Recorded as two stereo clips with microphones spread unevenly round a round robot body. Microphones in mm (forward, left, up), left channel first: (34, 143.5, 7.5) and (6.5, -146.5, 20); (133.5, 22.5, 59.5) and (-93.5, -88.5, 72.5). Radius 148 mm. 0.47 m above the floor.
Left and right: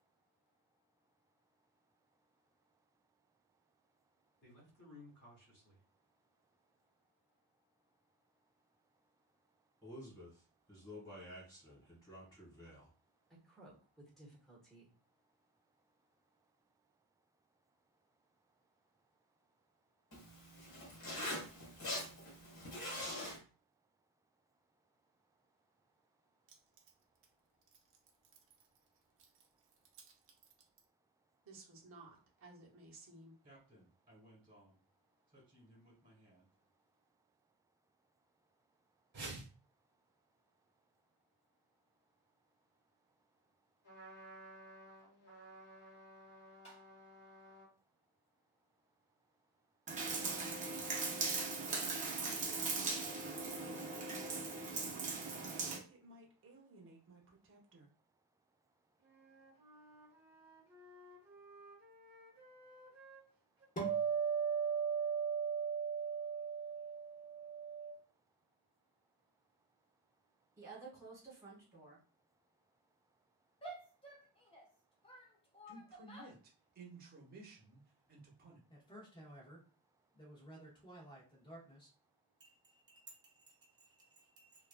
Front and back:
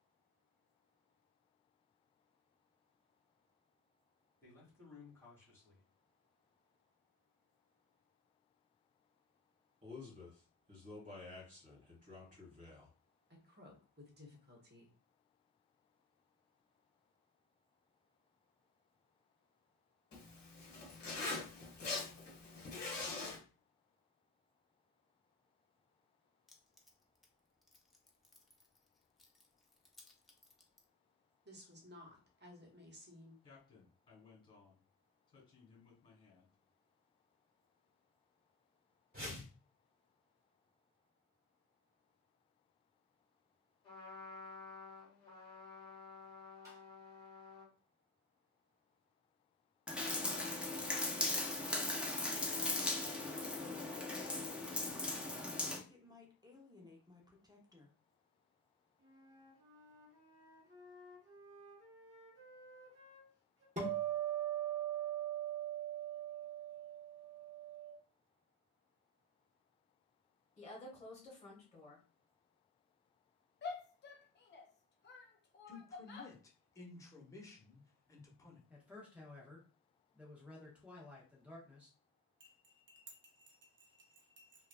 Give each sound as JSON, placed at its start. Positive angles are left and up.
{"t": 4.4, "sound": "a man speaking", "azimuth_deg": 100, "distance_m": 1.7}
{"t": 9.8, "sound": "a man speaking", "azimuth_deg": 155, "distance_m": 1.8}
{"t": 13.3, "sound": "a woman speaking", "azimuth_deg": 170, "distance_m": 1.0}
{"t": 20.1, "sound": "a zipper", "azimuth_deg": 75, "distance_m": 1.3}
{"t": 26.5, "sound": "keys jangling", "azimuth_deg": -60, "distance_m": 0.6}
{"t": 31.4, "sound": "a woman speaking", "azimuth_deg": -120, "distance_m": 1.0}
{"t": 33.4, "sound": "a man speaking", "azimuth_deg": -25, "distance_m": 1.7}
{"t": 39.1, "sound": "a whoosh", "azimuth_deg": -120, "distance_m": 1.5}
{"t": 43.8, "sound": "a trumpet", "azimuth_deg": 85, "distance_m": 1.6}
{"t": 46.6, "sound": "tapping", "azimuth_deg": 130, "distance_m": 1.4}
{"t": 49.9, "sound": "dripping", "azimuth_deg": -65, "distance_m": 0.8}
{"t": 55.9, "sound": "a woman speaking", "azimuth_deg": -85, "distance_m": 0.9}
{"t": 59.0, "sound": "a flute", "azimuth_deg": -165, "distance_m": 1.2}
{"t": 63.8, "sound": "a guitar", "azimuth_deg": 145, "distance_m": 0.6}
{"t": 70.6, "sound": "a woman speaking", "azimuth_deg": -15, "distance_m": 1.6}
{"t": 73.6, "sound": "a shout", "azimuth_deg": 25, "distance_m": 0.9}
{"t": 75.7, "sound": "a man speaking", "azimuth_deg": -45, "distance_m": 1.0}
{"t": 78.7, "sound": "a man speaking", "azimuth_deg": 120, "distance_m": 0.7}
{"t": 82.4, "sound": "cutlery clinking", "azimuth_deg": -170, "distance_m": 0.6}